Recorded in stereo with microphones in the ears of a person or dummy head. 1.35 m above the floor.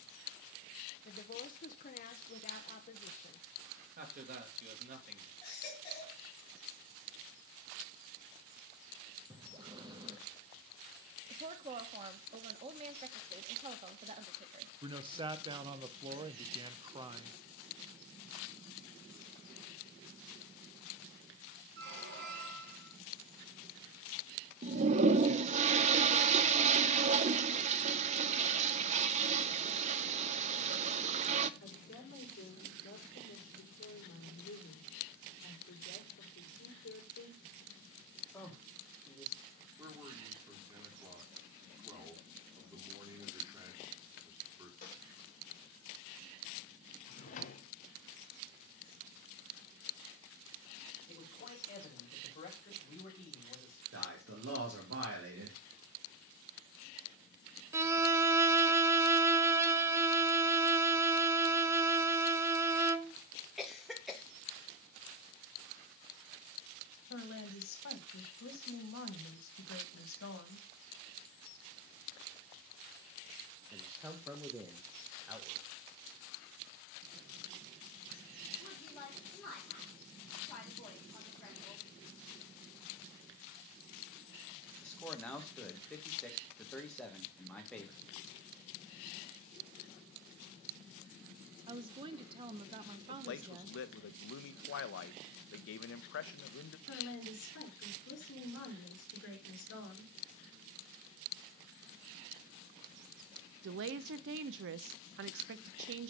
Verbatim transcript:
The divorce was pronounced without opposition. After that, you have nothing. The pour chloroform over an old man's breakfast stage and telephoned for the undertaker. Bruno sat down on the floor and began crying. Glistening monuments to greatness gone. It must come from within, outward. Would you like my hat? Cried a voice on the threshold. The score now stood fifty-six to thirty-seven in my favor. I was going to tell him about my father's death. The place was lit with a gloomy twilight that gave an impression of indifference. Our land is spiked with glistening monuments to greatness gone. Delays are dangerous. Unexpected changes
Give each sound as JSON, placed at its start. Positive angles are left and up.
{"t": 1.1, "sound": "a woman speaking", "side_deg": 45, "distance_m": 1.0}
{"t": 4.0, "sound": "a man speaking", "side_deg": -60, "distance_m": 2.0}
{"t": 5.4, "sound": "a baby crying", "side_deg": 30, "distance_m": 4.5}
{"t": 9.3, "sound": "breathing", "side_deg": -15, "distance_m": 1.1}
{"t": 11.3, "sound": "a woman speaking", "side_deg": -40, "distance_m": 1.3}
{"t": 14.8, "sound": "a man speaking", "side_deg": -25, "distance_m": 0.8}
{"t": 21.8, "sound": "a squeak", "side_deg": -65, "distance_m": 1.7}
{"t": 24.6, "sound": "a toilet flushing", "side_deg": -45, "distance_m": 0.6}
{"t": 31.6, "sound": "a woman speaking", "side_deg": 60, "distance_m": 5.5}
{"t": 38.3, "sound": "a man speaking", "side_deg": 10, "distance_m": 2.5}
{"t": 39.8, "sound": "a man speaking", "side_deg": -10, "distance_m": 2.5}
{"t": 44.8, "sound": "a snare drum", "side_deg": 50, "distance_m": 5.0}
{"t": 47.1, "sound": "a drawer", "side_deg": 55, "distance_m": 1.0}
{"t": 51.1, "sound": "a man speaking", "side_deg": 45, "distance_m": 4.5}
{"t": 53.9, "sound": "a man speaking", "side_deg": -70, "distance_m": 2.0}
{"t": 57.7, "sound": "a violin", "side_deg": -20, "distance_m": 0.6}
{"t": 63.6, "sound": "a cough", "side_deg": 5, "distance_m": 1.1}
{"t": 67.1, "sound": "a woman speaking", "side_deg": 75, "distance_m": 1.7}
{"t": 73.7, "sound": "a man speaking", "side_deg": -5, "distance_m": 1.3}
{"t": 78.6, "sound": "a woman speaking", "side_deg": 25, "distance_m": 3.0}
{"t": 84.8, "sound": "a man speaking", "side_deg": 15, "distance_m": 1.5}
{"t": 91.7, "sound": "a woman speaking", "side_deg": -35, "distance_m": 0.6}
{"t": 93.1, "sound": "a man speaking", "side_deg": 75, "distance_m": 0.8}
{"t": 96.9, "sound": "a woman speaking", "side_deg": 80, "distance_m": 4.0}
{"t": 103.6, "sound": "a woman speaking", "side_deg": -60, "distance_m": 0.6}